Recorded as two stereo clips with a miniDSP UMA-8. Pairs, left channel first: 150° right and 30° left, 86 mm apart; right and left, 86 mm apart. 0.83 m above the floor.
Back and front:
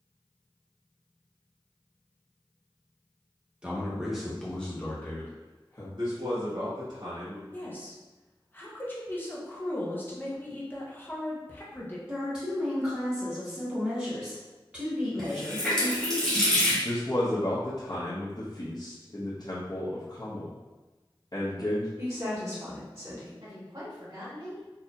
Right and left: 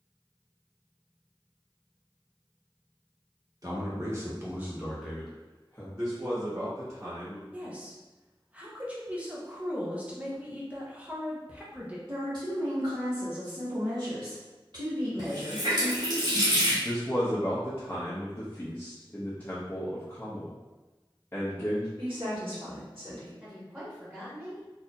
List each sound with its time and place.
3.6 s a man speaking: 105° left, 1.1 m; by 5.9 s 140° right, 1.0 m
6.0 s a man speaking: 40° left, 1.7 m
7.5 s a woman speaking: 160° left, 0.8 m
12.1 s a woman speaking: 105° left, 1.5 m
15.2 s a running tap: 130° left, 1.4 m
16.9 s a man speaking: 145° right, 0.8 m
22.0 s a woman speaking: 85° left, 1.7 m
23.4 s a woman speaking: 30° left, 1.4 m